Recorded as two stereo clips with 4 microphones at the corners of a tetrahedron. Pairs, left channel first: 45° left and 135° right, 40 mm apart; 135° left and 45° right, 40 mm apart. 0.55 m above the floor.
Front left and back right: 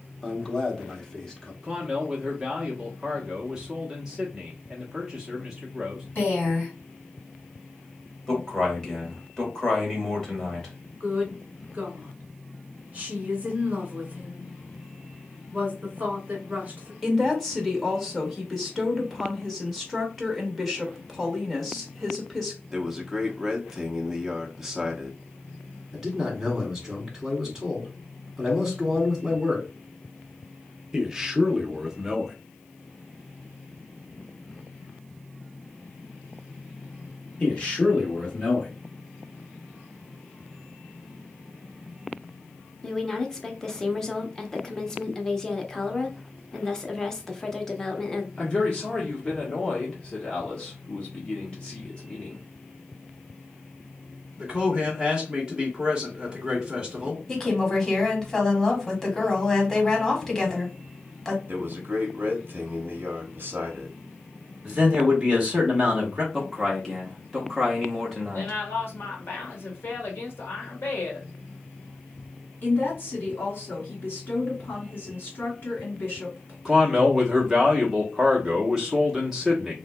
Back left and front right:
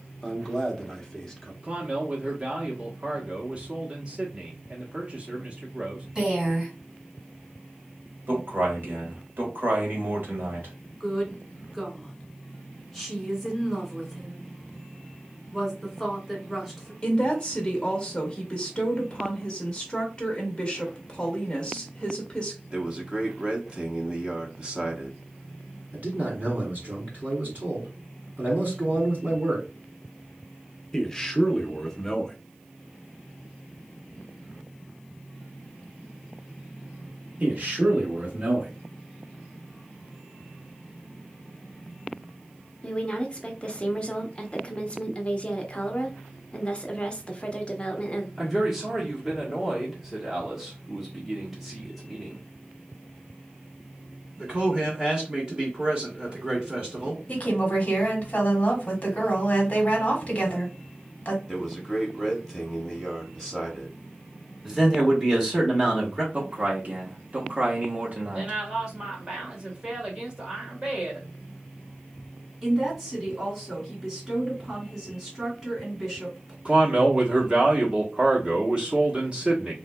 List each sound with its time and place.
0.2 s a man speaking: 90° left, 0.9 m
1.6 s a man speaking: 70° right, 0.8 m
6.2 s a woman speaking: 20° left, 2 m
8.3 s a man speaking: 30° right, 1.6 m
11.0 s a woman speaking: 135° right, 1.4 m
17.0 s a woman speaking: 125° left, 0.9 m
22.7 s a man speaking: 70° right, 0.7 m
25.9 s a man speaking: 55° right, 1.4 m
30.9 s a man speaking: straight behind, 0.6 m
37.4 s a man speaking: 10° right, 1.5 m
42.8 s a woman speaking: 110° left, 0.7 m
48.4 s a man speaking: 35° left, 1.3 m
54.4 s a man speaking: 80° right, 1.5 m
57.3 s a woman speaking: 115° left, 1.2 m
61.5 s a man speaking: 130° right, 0.8 m
64.6 s a man speaking: 100° right, 1.0 m
66.3 s a man speaking: 35° right, 0.8 m
68.3 s a woman speaking: 20° left, 1.5 m
72.6 s a woman speaking: 25° left, 2.0 m
76.7 s a man speaking: 55° right, 1.0 m